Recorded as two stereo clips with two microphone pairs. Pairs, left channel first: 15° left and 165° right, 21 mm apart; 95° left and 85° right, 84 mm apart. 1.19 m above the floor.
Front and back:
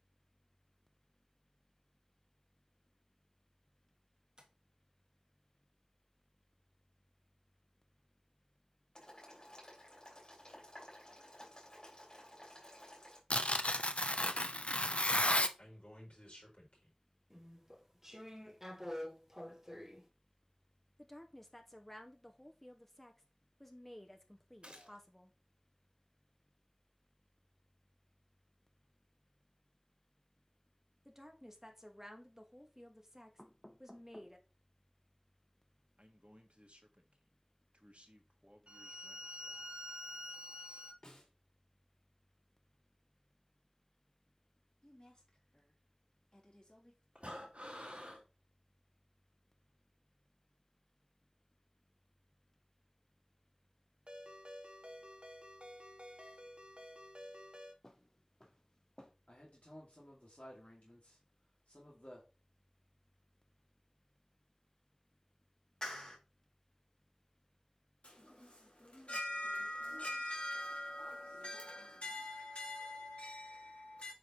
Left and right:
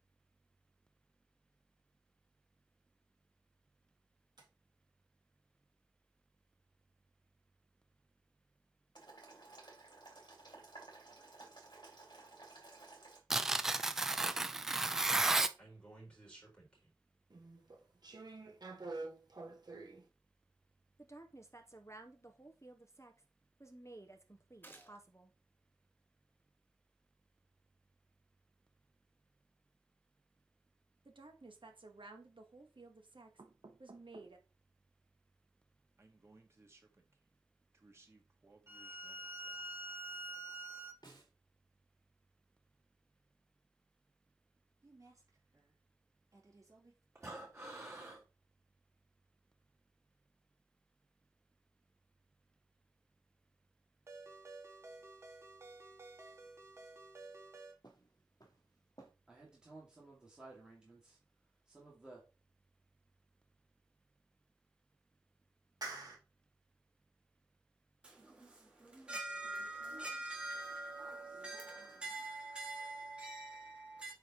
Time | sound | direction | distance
4.4 | tapping | 120° right | 1.9 m
8.9 | boiling | 60° left | 3.5 m
13.3 | tearing paper | straight ahead | 0.5 m
15.6 | a man speaking | 15° left | 5 m
17.3 | chewing | 100° right | 1.0 m
21.0 | a woman speaking | 85° left | 0.7 m
24.6 | a gunshot | 160° left | 1.3 m
31.1 | a woman speaking | 95° right | 1.3 m
33.4 | knocking | 70° right | 0.9 m
36.0 | a man speaking | 145° right | 1.5 m
38.7 | a violin | 145° right | 1.0 m
41.0 | a snare drum | 55° left | 2.5 m
44.8 | a woman speaking | 40° right | 3 m
47.1 | breathing | 140° right | 3.5 m
54.1 | a ringtone | 140° right | 1.0 m
57.8 | footsteps | 75° left | 2 m
59.3 | a man speaking | 5° right | 2 m
65.8 | a clap | 45° right | 2.5 m
68.0 | a chime | 10° right | 2.0 m